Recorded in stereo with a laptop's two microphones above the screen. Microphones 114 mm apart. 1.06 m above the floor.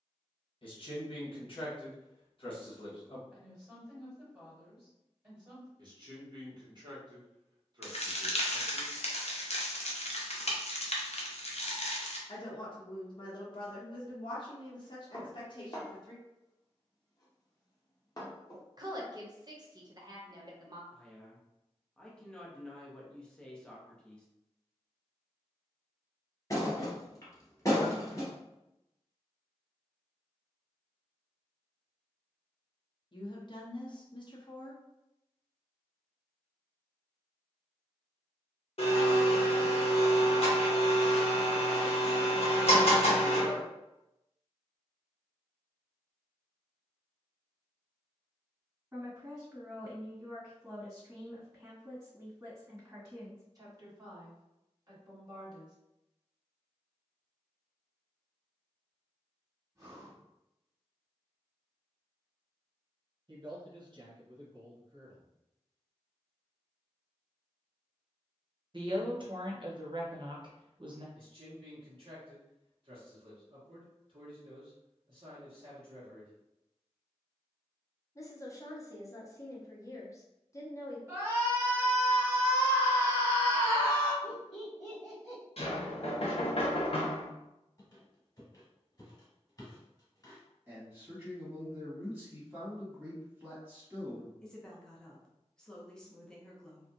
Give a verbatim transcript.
His chin being contracted, dresses his lips up. And if something of the father's, and something. His chin being contracted, thrusts his lips upward. I don't want to wound my little brother who has been watching me with such expectation for three. Kullak gives sixty to the half note of the mo- I, uh, I cannot deny what you say, Socrates. You have done this, Mister Ford? From a press bureau in New York flowed a stream of pamphlets, leaflets, and cartoons. Chapter five. At Bombarda's. He belted his jacket with a gold girdle. The yellow torrent of the Rappahannock was now. His chin being contracted, thrusts his lips upward toward his nose, a sign of savage reverie. Missus O'Shaughnessy has not seen him for years. Didn't know he. And searching among their roots, he found a great flat stone. Isabel got up, slowly smoothing her clothes.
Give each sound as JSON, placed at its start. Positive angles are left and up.
{"t": 0.6, "sound": "a man speaking", "side_deg": 50, "distance_m": 1.3}
{"t": 3.3, "sound": "a woman speaking", "side_deg": -25, "distance_m": 1.5}
{"t": 5.8, "sound": "a man speaking", "side_deg": -40, "distance_m": 1.2}
{"t": 7.8, "sound": "a crack", "side_deg": 70, "distance_m": 0.5}
{"t": 12.3, "sound": "a woman speaking", "side_deg": 45, "distance_m": 0.9}
{"t": 15.1, "sound": "dishes clattering", "side_deg": 35, "distance_m": 0.6}
{"t": 18.8, "sound": "a woman speaking", "side_deg": -35, "distance_m": 0.6}
{"t": 20.9, "sound": "a man speaking", "side_deg": 5, "distance_m": 0.8}
{"t": 26.5, "sound": "a thud", "side_deg": 30, "distance_m": 1.5}
{"t": 33.1, "sound": "a woman speaking", "side_deg": 45, "distance_m": 0.7}
{"t": 38.8, "sound": "a blender", "side_deg": 60, "distance_m": 1.0}
{"t": 48.9, "sound": "a woman speaking", "side_deg": -20, "distance_m": 1.8}
{"t": 53.5, "sound": "a woman speaking", "side_deg": -35, "distance_m": 1.4}
{"t": 59.8, "sound": "breathing", "side_deg": -30, "distance_m": 1.6}
{"t": 63.3, "sound": "a man speaking", "side_deg": -40, "distance_m": 0.9}
{"t": 68.7, "sound": "a woman speaking", "side_deg": -45, "distance_m": 0.7}
{"t": 71.2, "sound": "a man speaking", "side_deg": -50, "distance_m": 1.0}
{"t": 78.2, "sound": "a woman speaking", "side_deg": 25, "distance_m": 0.6}
{"t": 81.1, "sound": "a shout", "side_deg": -25, "distance_m": 1.5}
{"t": 84.2, "sound": "laughter", "side_deg": -15, "distance_m": 1.5}
{"t": 85.6, "sound": "knocking", "side_deg": 60, "distance_m": 0.7}
{"t": 87.8, "sound": "a squeak", "side_deg": 35, "distance_m": 1.1}
{"t": 90.7, "sound": "a man speaking", "side_deg": -20, "distance_m": 1.8}
{"t": 94.4, "sound": "a woman speaking", "side_deg": 5, "distance_m": 0.7}